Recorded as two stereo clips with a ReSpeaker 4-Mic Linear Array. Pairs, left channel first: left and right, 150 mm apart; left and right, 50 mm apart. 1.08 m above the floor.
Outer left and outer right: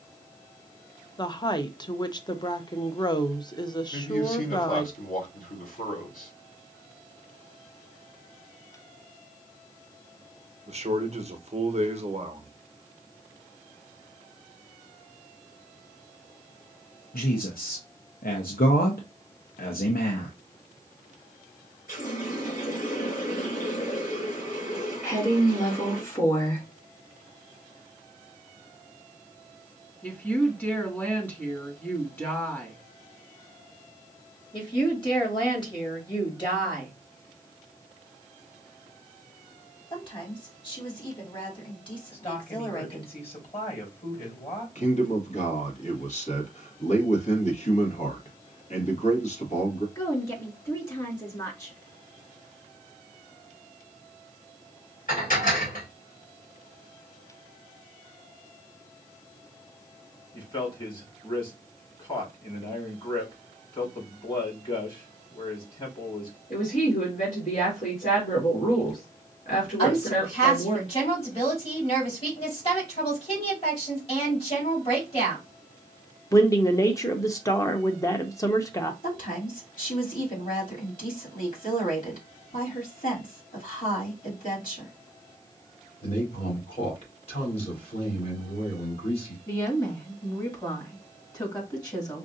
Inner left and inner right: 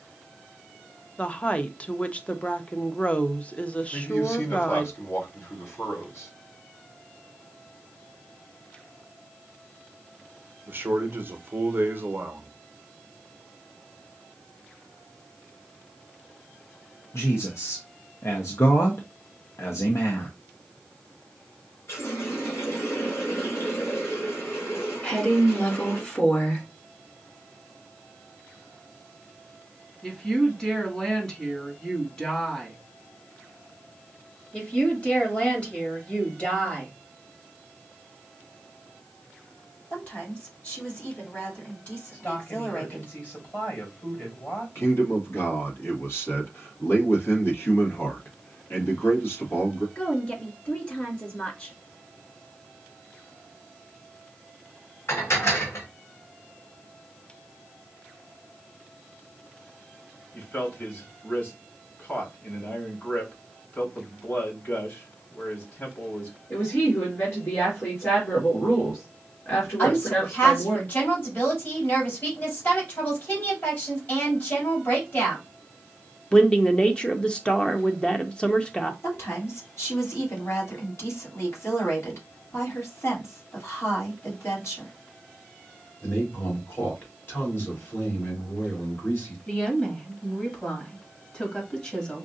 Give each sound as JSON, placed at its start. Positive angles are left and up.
{"t": 1.2, "sound": "a woman speaking", "side_deg": 30, "distance_m": 0.6}
{"t": 3.9, "sound": "a man speaking", "side_deg": 60, "distance_m": 3.5}
{"t": 10.7, "sound": "a man speaking", "side_deg": -45, "distance_m": 0.9}
{"t": 17.1, "sound": "a man speaking", "side_deg": 80, "distance_m": 0.8}
{"t": 21.9, "sound": "a running tap", "side_deg": 70, "distance_m": 3.0}
{"t": 25.0, "sound": "a woman speaking", "side_deg": 25, "distance_m": 2.5}
{"t": 30.0, "sound": "a woman speaking", "side_deg": 15, "distance_m": 1.9}
{"t": 34.5, "sound": "a woman speaking", "side_deg": 30, "distance_m": 2.5}
{"t": 39.9, "sound": "a woman speaking", "side_deg": 35, "distance_m": 2.5}
{"t": 42.1, "sound": "a woman speaking", "side_deg": 40, "distance_m": 3.5}
{"t": 44.8, "sound": "a man speaking", "side_deg": 50, "distance_m": 1.5}
{"t": 50.0, "sound": "a woman speaking", "side_deg": 25, "distance_m": 2.5}
{"t": 55.1, "sound": "dishes clattering", "side_deg": 65, "distance_m": 2.5}
{"t": 60.3, "sound": "a man speaking", "side_deg": 35, "distance_m": 3.5}
{"t": 66.5, "sound": "a woman speaking", "side_deg": 55, "distance_m": 2.5}
{"t": 69.8, "sound": "a woman speaking", "side_deg": 40, "distance_m": 4.0}
{"t": 76.3, "sound": "a man speaking", "side_deg": 20, "distance_m": 0.6}
{"t": 79.0, "sound": "a woman speaking", "side_deg": 65, "distance_m": 3.0}
{"t": 86.0, "sound": "a man speaking", "side_deg": 45, "distance_m": 3.0}
{"t": 89.5, "sound": "a woman speaking", "side_deg": 25, "distance_m": 2.0}